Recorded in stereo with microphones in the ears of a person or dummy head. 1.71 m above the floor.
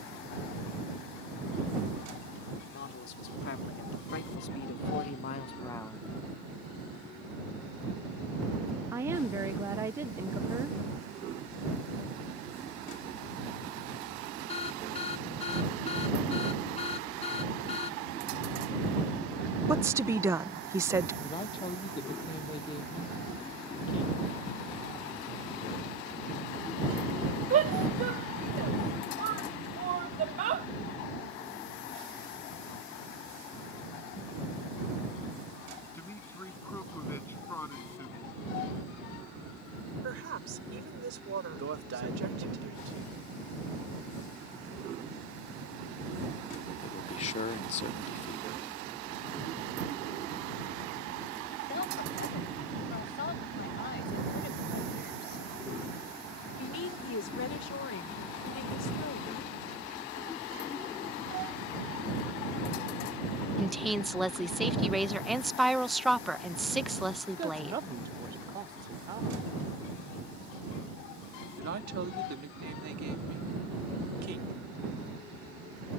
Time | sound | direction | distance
2.6 | a man speaking | 80° left | ?
8.9 | a woman speaking | 15° right (ahead or behind) | ?
14.5 | an alarm | 40° left (ahead or behind) | ?
19.7 | a woman speaking | 15° right (ahead or behind) | ?
21.2 | a woman speaking | 35° left (ahead or behind) | ?
27.5 | a shout | 50° right (ahead or behind) | ?
35.9 | a man speaking | 15° left (ahead or behind) | ?
40.0 | a woman speaking | 70° right (ahead or behind) | ?
41.6 | a man speaking | 80° right | ?
46.8 | a man speaking | 45° left (ahead or behind) | ?
51.5 | a woman speaking | 70° left (ahead or behind) | ?
56.6 | a woman speaking | 80° left | ?
63.6 | a woman speaking | centre (ahead or behind) | ?
67.3 | a woman speaking | 20° right (ahead or behind) | ?
71.6 | a woman speaking | 70° right (ahead or behind) | ?